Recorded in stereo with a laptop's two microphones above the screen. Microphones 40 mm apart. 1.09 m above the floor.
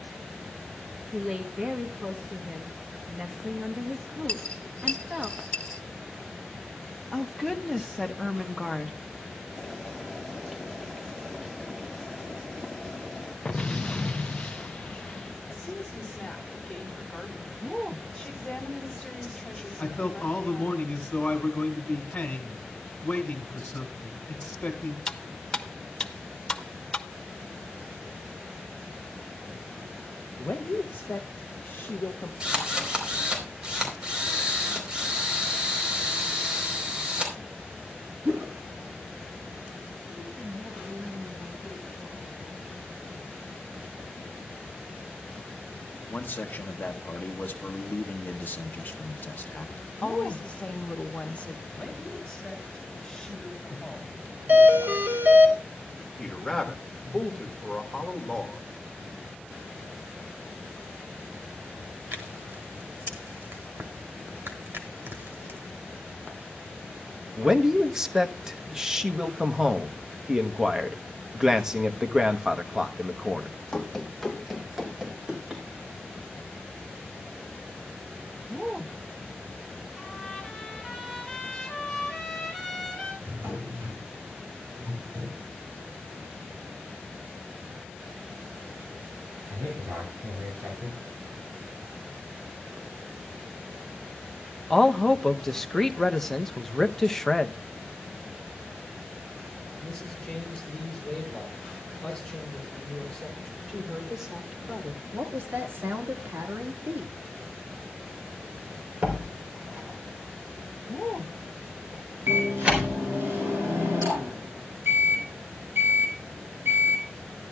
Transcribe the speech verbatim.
He lay very close to him, nestling under his coat, and felt. "Oh, goodness!" said Ermengarde. Seriously, Snap, getting her garden. Oh, she examined the mysterious treasures. I felt all the morning as though I were going to be hanged, waiting for something, expecting... When do you expect she will come? One section of that party was for relieving the dissenters from the test act. Always the same little one said, when do you expect she will come? Peter Rabbit bolted for a hollow log. When do you expect she will come home? He inquired, glancing at the grandfather clock in the corner. Oh. I hate the dog. Can't hear exactly. All hope of discreet reticence was ripped to shreds. Missus James Lee's Laidlaw, vice chairman of the New York Section. She heard the soft thudding. What was that sound of pattering feet? Oh.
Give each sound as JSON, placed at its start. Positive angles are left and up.
{"t": 1.1, "sound": "a woman speaking", "side_deg": -25, "distance_m": 1.2}
{"t": 4.3, "sound": "a dropped coin", "side_deg": 30, "distance_m": 0.9}
{"t": 7.1, "sound": "a woman speaking", "side_deg": -5, "distance_m": 1.3}
{"t": 9.6, "sound": "boiling", "side_deg": -5, "distance_m": 1.6}
{"t": 13.4, "sound": "an explosion", "side_deg": 25, "distance_m": 0.6}
{"t": 15.5, "sound": "a woman speaking", "side_deg": 10, "distance_m": 3.5}
{"t": 19.8, "sound": "a man speaking", "side_deg": 55, "distance_m": 1.4}
{"t": 25.1, "sound": "cutlery clinking", "side_deg": 25, "distance_m": 0.7}
{"t": 30.4, "sound": "a man speaking", "side_deg": 45, "distance_m": 0.7}
{"t": 32.4, "sound": "a drill", "side_deg": -25, "distance_m": 3.5}
{"t": 38.2, "sound": "a whoosh", "side_deg": -40, "distance_m": 3.5}
{"t": 40.1, "sound": "a woman speaking", "side_deg": -10, "distance_m": 9.5}
{"t": 46.1, "sound": "a man speaking", "side_deg": 45, "distance_m": 1.2}
{"t": 50.0, "sound": "a woman speaking", "side_deg": 35, "distance_m": 0.8}
{"t": 51.7, "sound": "a man speaking", "side_deg": 10, "distance_m": 7.0}
{"t": 54.5, "sound": "a doorbell", "side_deg": -55, "distance_m": 2.0}
{"t": 56.2, "sound": "a man speaking", "side_deg": 15, "distance_m": 2.0}
{"t": 62.1, "sound": "tearing paper", "side_deg": -65, "distance_m": 1.6}
{"t": 67.4, "sound": "a man speaking", "side_deg": -20, "distance_m": 1.0}
{"t": 73.7, "sound": "running footsteps", "side_deg": 10, "distance_m": 2.5}
{"t": 80.0, "sound": "a trumpet", "side_deg": 0, "distance_m": 6.0}
{"t": 83.2, "sound": "a drawer", "side_deg": -70, "distance_m": 7.0}
{"t": 89.5, "sound": "a man speaking", "side_deg": -85, "distance_m": 9.0}
{"t": 94.7, "sound": "a man speaking", "side_deg": 5, "distance_m": 0.7}
{"t": 99.8, "sound": "a man speaking", "side_deg": 5, "distance_m": 8.0}
{"t": 103.7, "sound": "a woman speaking", "side_deg": -15, "distance_m": 3.0}
{"t": 105.1, "sound": "a woman speaking", "side_deg": -70, "distance_m": 1.6}
{"t": 109.0, "sound": "a door slam", "side_deg": -35, "distance_m": 3.5}
{"t": 112.3, "sound": "a microwave", "side_deg": -80, "distance_m": 7.0}